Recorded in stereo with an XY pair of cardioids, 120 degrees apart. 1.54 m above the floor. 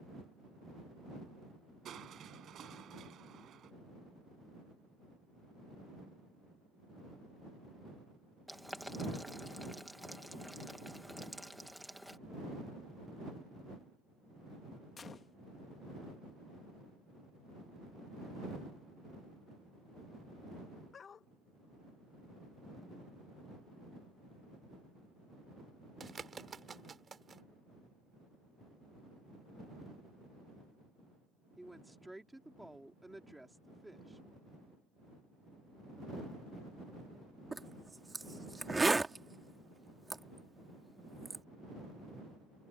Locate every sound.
1.9 s crushing: 55° right
8.5 s boiling: straight ahead
15.0 s a gunshot: 35° left
20.9 s a dog barking: 40° left
26.0 s a bird: 30° right
31.6 s a woman speaking: 5° right
37.5 s a zipper: 15° right